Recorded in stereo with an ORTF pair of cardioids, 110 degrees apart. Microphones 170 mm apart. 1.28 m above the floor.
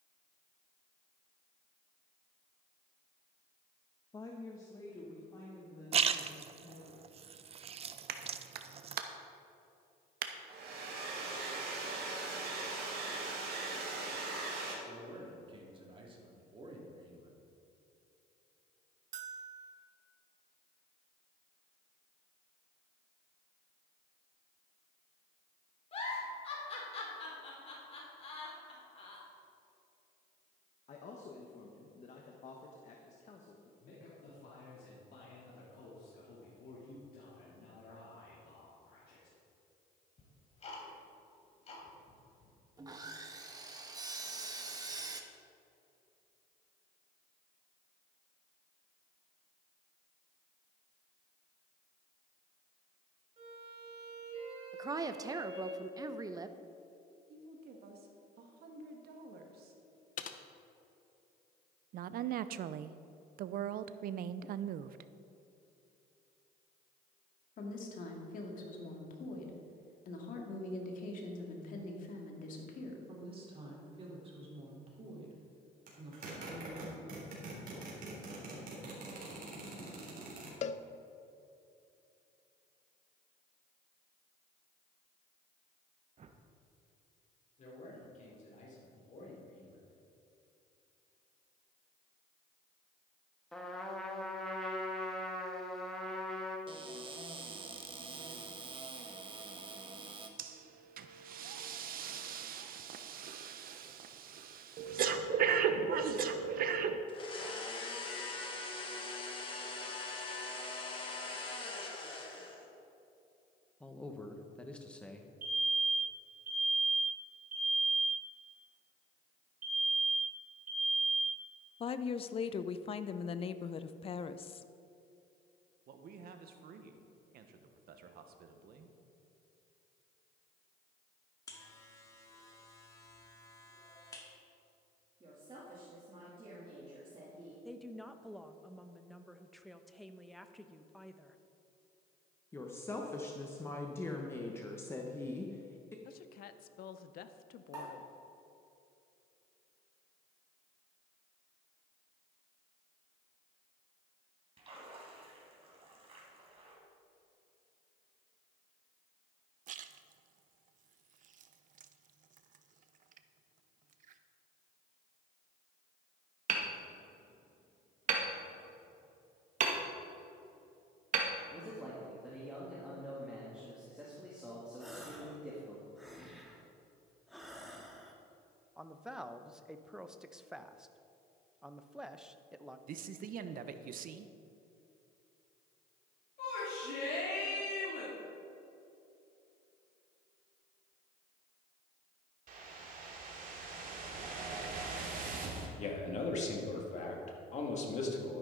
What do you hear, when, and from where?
4.1 s a woman speaking: 20° left, 0.8 m
5.9 s a splash: 40° right, 0.5 m
8.1 s a clap: 70° right, 1.0 m
10.5 s a hair dryer: 70° right, 3 m
14.8 s a man speaking: 30° right, 2.5 m
19.1 s a bell: 45° right, 0.9 m
25.9 s a giggle: 35° left, 3 m
30.9 s a man speaking: 45° left, 1.3 m
33.8 s a man speaking: 65° left, 3 m
40.2 s ticking: 40° left, 3 m
42.8 s sawing: 20° right, 1.1 m
53.4 s a violin: 35° right, 3.5 m
54.7 s a woman speaking: 20° right, 0.7 m
57.3 s a woman speaking: 70° right, 1.8 m
60.2 s typing on a keyboard: 50° left, 0.9 m
61.9 s a woman speaking: 60° right, 0.6 m
67.6 s a woman speaking: 55° left, 2.5 m
73.1 s a woman speaking: 35° right, 4 m
75.9 s a zipper: 55° right, 3.5 m
80.6 s a cowbell: 45° left, 0.5 m
86.2 s a whoosh: 40° right, 0.9 m
87.6 s a man speaking: 45° left, 3.5 m
93.5 s a trumpet: 5° left, 1.6 m
96.7 s a cupboard door: 30° right, 1.3 m
100.4 s breathing: 60° right, 0.8 m
107.1 s a blender: 30° left, 1.7 m
113.8 s a man speaking: 5° left, 1.2 m
115.4 s a fire alarm: 55° right, 4 m
121.8 s a woman speaking: 35° left, 0.6 m
125.9 s a man speaking: 65° right, 1.2 m
131.5 s a buzzer: 20° left, 1.8 m
135.2 s a woman speaking: 30° right, 3 m
137.7 s a woman speaking: straight ahead, 0.8 m
142.5 s a woman speaking: 15° left, 1.0 m
146.1 s a woman speaking: 60° left, 0.7 m
147.7 s a pop: 20° right, 4 m
154.6 s a splash: 35° right, 3.5 m
159.7 s a splash: 50° right, 0.6 m
166.5 s hammering: 45° right, 1.6 m
171.5 s a man speaking: 5° right, 2.5 m
174.8 s a gasp: straight ahead, 1.7 m
178.8 s a man speaking: 5° right, 0.8 m
182.9 s a man speaking: 55° right, 0.8 m
186.4 s a shout: 55° left, 3 m
192.5 s a whoosh: 55° right, 2 m
195.8 s a man speaking: 45° left, 2.5 m